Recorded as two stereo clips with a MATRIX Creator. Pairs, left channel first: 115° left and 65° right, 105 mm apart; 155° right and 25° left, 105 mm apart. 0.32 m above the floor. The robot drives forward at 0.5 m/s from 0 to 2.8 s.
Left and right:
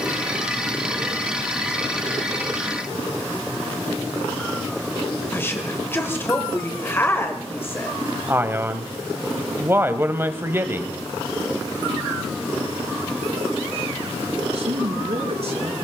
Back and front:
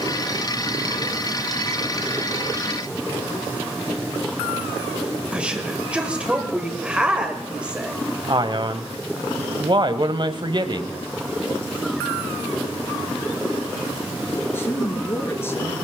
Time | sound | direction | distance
5.3 | a woman speaking | 85° left | 1.5 m
8.3 | a man speaking | 5° right | 1.3 m
14.5 | a woman speaking | 90° right | 5 m